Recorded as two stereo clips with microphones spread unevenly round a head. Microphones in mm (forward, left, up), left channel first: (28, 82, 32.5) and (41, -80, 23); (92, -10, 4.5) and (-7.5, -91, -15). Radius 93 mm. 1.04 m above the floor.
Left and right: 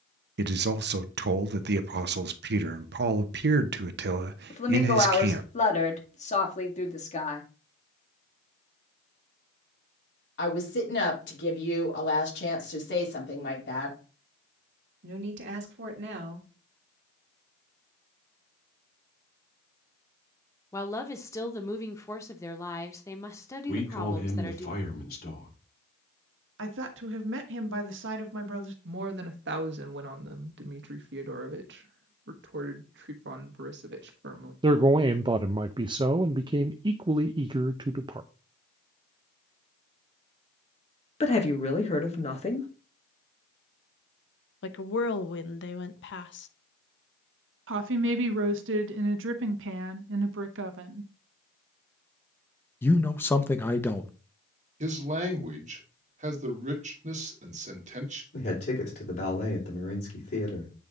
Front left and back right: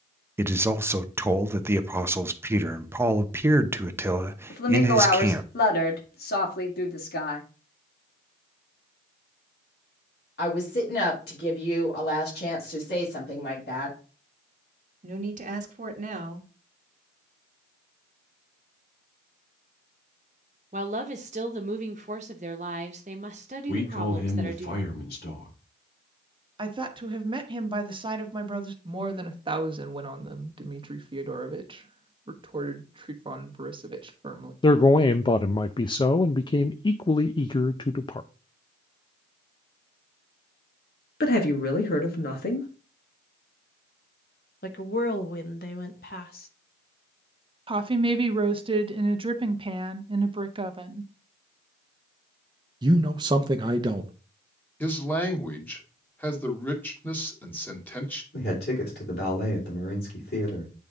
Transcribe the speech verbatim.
It is also told that the apostles Peter and Paul appeared to Attila in Flamingo his hours camp. fluttered softly through the sky. I was sitting up to give you a last chance to say something like that. No need to ask for it now. While love is still the moving force of their lives, they must study We the call problems him that the are due. fireman's dog. I thought to have met him by the side of my brothers. More than a thousand went on them, Dmitri Fyodorovich, retorted Trifon Borisovich firmly. Burgoyne thought it might be so and became equally eager to depart. But have you really heard of nothing? Like a whirlwind they went past. Coffee may be roasted in a dripping pan in a brick oven. You know something I don't. His language has the richness and sententious. We had tickets to the ballet at the Mariinsky Theater.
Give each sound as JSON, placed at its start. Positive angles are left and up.
{"t": 0.4, "sound": "a man speaking", "azimuth_deg": -70, "distance_m": 0.9}
{"t": 4.5, "sound": "a woman speaking", "azimuth_deg": 45, "distance_m": 2.0}
{"t": 10.4, "sound": "a woman speaking", "azimuth_deg": 80, "distance_m": 3.5}
{"t": 15.0, "sound": "a woman speaking", "azimuth_deg": -110, "distance_m": 1.4}
{"t": 20.7, "sound": "a woman speaking", "azimuth_deg": 170, "distance_m": 0.8}
{"t": 23.7, "sound": "a man speaking", "azimuth_deg": 60, "distance_m": 3.0}
{"t": 26.6, "sound": "a woman speaking", "azimuth_deg": -90, "distance_m": 1.4}
{"t": 28.9, "sound": "a woman speaking", "azimuth_deg": -90, "distance_m": 1.3}
{"t": 34.6, "sound": "a man speaking", "azimuth_deg": -20, "distance_m": 0.5}
{"t": 41.2, "sound": "a woman speaking", "azimuth_deg": 40, "distance_m": 1.9}
{"t": 44.6, "sound": "a woman speaking", "azimuth_deg": 85, "distance_m": 0.9}
{"t": 47.7, "sound": "a woman speaking", "azimuth_deg": -90, "distance_m": 1.1}
{"t": 52.8, "sound": "a man speaking", "azimuth_deg": 170, "distance_m": 0.5}
{"t": 54.8, "sound": "a man speaking", "azimuth_deg": -40, "distance_m": 2.0}
{"t": 58.3, "sound": "a man speaking", "azimuth_deg": 65, "distance_m": 3.0}